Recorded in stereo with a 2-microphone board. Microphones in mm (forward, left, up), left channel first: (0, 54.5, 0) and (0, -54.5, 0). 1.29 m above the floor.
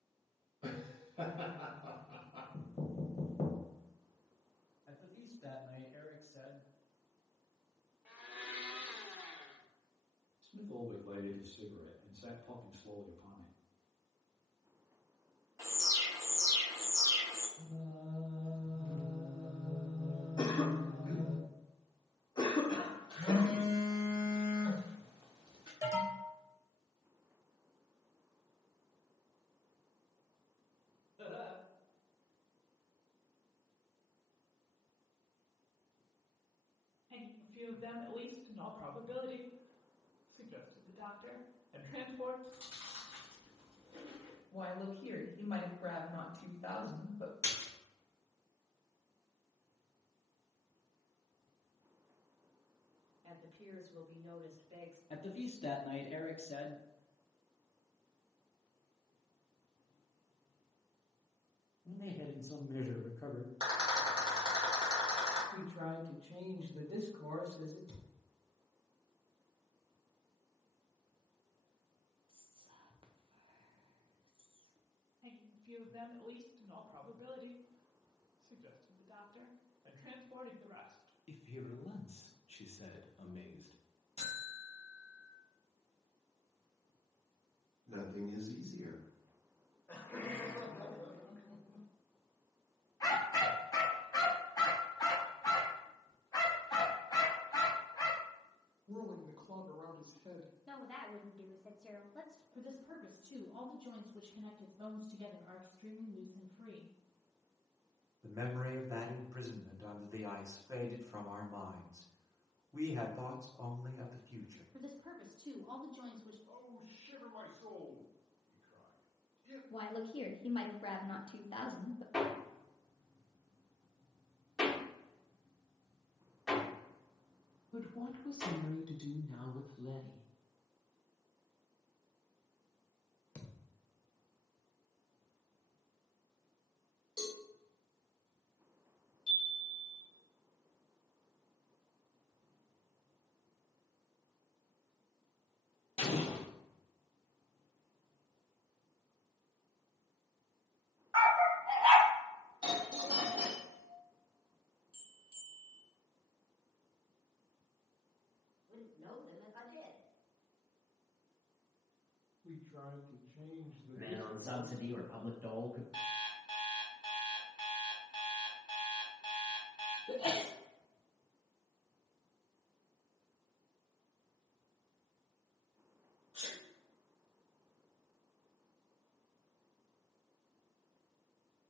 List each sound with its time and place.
0.6 s laughter: 75° right (ahead or behind), 1.5 m
2.5 s knocking: 80° left, 0.9 m
4.9 s a man speaking: 30° left (ahead or behind), 1.1 m
8.1 s a blender: 15° right (ahead or behind), 0.9 m
10.4 s a man speaking: 80° right, 1.9 m
15.6 s an alarm: 30° right (ahead or behind), 0.8 m
17.6 s singing: 50° right (ahead or behind), 1.3 m
20.4 s a cough: 45° left (ahead or behind), 1.0 m
23.1 s a phone buzzing: 50° right (ahead or behind), 1.2 m
25.8 s an alarm: 30° right (ahead or behind), 1.1 m
31.2 s laughter: 80° right, 1.4 m
37.1 s a woman speaking: 65° right (ahead or behind), 1.5 m
42.4 s chewing: 65° right (ahead or behind), 1.4 m
44.5 s a woman speaking: 60° left (ahead or behind), 0.9 m
47.4 s a splash: 30° left (ahead or behind), 1.1 m
53.2 s a woman speaking: 75° right (ahead or behind), 1.5 m
55.1 s a man speaking: 75° left (ahead or behind), 0.6 m
61.9 s a man speaking: 25° left (ahead or behind), 0.8 m
63.6 s a rattle: 55° right (ahead or behind), 1.7 m
65.5 s a man speaking: 70° right (ahead or behind), 1.5 m
67.9 s a thud: 70° right (ahead or behind), 1.9 m
72.3 s whispering: 55° right (ahead or behind), 0.5 m
75.2 s a woman speaking: 40° right (ahead or behind), 0.7 m
81.3 s a man speaking: 70° left (ahead or behind), 0.6 m
84.2 s a buzzer: 75° right (ahead or behind), 1.9 m
87.9 s a man speaking: 90° right, 1.8 m
89.9 s laughter: 20° left (ahead or behind), 0.9 m
93.0 s a dog barking: 35° left (ahead or behind), 0.8 m
98.9 s a woman speaking: 45° right (ahead or behind), 1.4 m
100.7 s a woman speaking: centre (ahead or behind), 0.6 m
102.5 s a woman speaking: 60° right (ahead or behind), 1.4 m
108.2 s a man speaking: 30° right (ahead or behind), 0.9 m
114.7 s a woman speaking: 45° right (ahead or behind), 0.8 m
116.5 s a man speaking: 80° right, 1.4 m
119.7 s a woman speaking: 55° left (ahead or behind), 0.5 m
122.1 s hammering: 5° right (ahead or behind), 0.9 m
127.7 s a woman speaking: 50° left (ahead or behind), 1.1 m
133.3 s a thud: 15° left (ahead or behind), 0.6 m
137.2 s a cowbell: 50° right (ahead or behind), 1.9 m
139.3 s a chime: 50° right (ahead or behind), 1.8 m
146.0 s an explosion: 65° left (ahead or behind), 0.7 m
151.1 s a dog barking: 50° right (ahead or behind), 1.6 m
152.6 s a doorbell: 50° right (ahead or behind), 1.3 m
154.9 s a bell: 50° right (ahead or behind), 1.2 m
158.7 s a woman speaking: 55° right (ahead or behind), 1.7 m
162.4 s a man speaking: 65° right (ahead or behind), 1.1 m
163.9 s a man speaking: 20° right (ahead or behind), 1.3 m
165.9 s an alarm clock: 45° left (ahead or behind), 1.0 m
170.1 s a sneeze: 55° left (ahead or behind), 0.8 m
176.3 s a sneeze: 75° right (ahead or behind), 1.6 m